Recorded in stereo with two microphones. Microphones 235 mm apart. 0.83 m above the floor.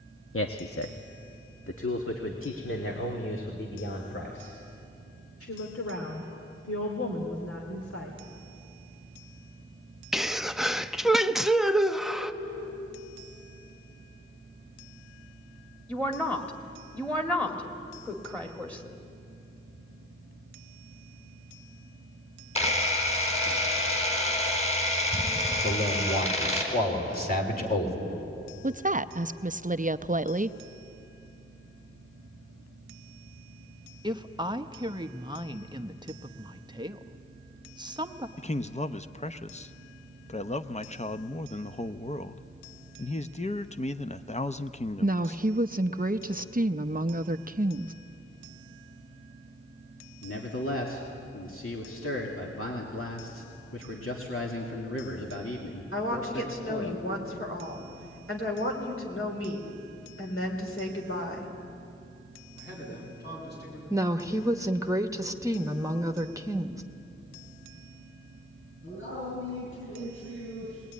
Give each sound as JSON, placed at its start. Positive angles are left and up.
{"t": 0.3, "sound": "a man speaking", "side_deg": 65, "distance_m": 0.9}
{"t": 5.4, "sound": "a woman speaking", "side_deg": 75, "distance_m": 2.5}
{"t": 10.1, "sound": "a sneeze", "side_deg": 0, "distance_m": 0.7}
{"t": 15.9, "sound": "a woman speaking", "side_deg": 5, "distance_m": 1.9}
{"t": 22.6, "sound": "a camera shutter", "side_deg": 30, "distance_m": 4.0}
{"t": 25.6, "sound": "a man speaking", "side_deg": 40, "distance_m": 3.0}
{"t": 28.6, "sound": "a woman speaking", "side_deg": -35, "distance_m": 0.5}
{"t": 34.0, "sound": "a woman speaking", "side_deg": -20, "distance_m": 0.8}
{"t": 38.4, "sound": "a man speaking", "side_deg": 30, "distance_m": 0.6}
{"t": 45.0, "sound": "a woman speaking", "side_deg": -35, "distance_m": 0.6}
{"t": 50.2, "sound": "a man speaking", "side_deg": 65, "distance_m": 2.0}
{"t": 55.9, "sound": "a woman speaking", "side_deg": 65, "distance_m": 3.5}
{"t": 62.5, "sound": "a man speaking", "side_deg": 45, "distance_m": 7.5}
{"t": 63.9, "sound": "a woman speaking", "side_deg": -15, "distance_m": 1.0}
{"t": 68.8, "sound": "a man speaking", "side_deg": 60, "distance_m": 9.5}